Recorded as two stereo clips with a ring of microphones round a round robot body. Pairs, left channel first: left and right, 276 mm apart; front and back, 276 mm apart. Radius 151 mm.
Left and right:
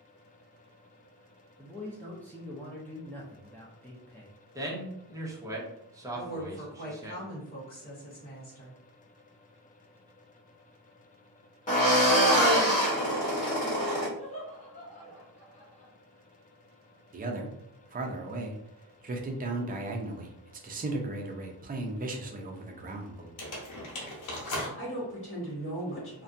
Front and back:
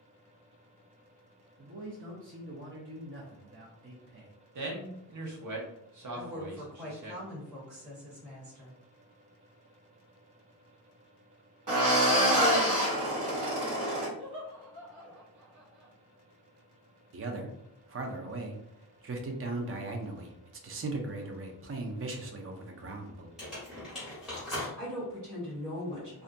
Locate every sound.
1.6 s a man speaking: 170° left, 0.6 m
4.5 s a man speaking: 170° right, 0.8 m
6.1 s a woman speaking: 145° left, 1.3 m
11.7 s a drill: 150° left, 1.2 m
14.2 s laughter: 155° left, 1.1 m
17.1 s a man speaking: 145° right, 0.5 m
23.4 s crumpling: 90° left, 0.9 m
24.8 s a woman speaking: 150° left, 1.5 m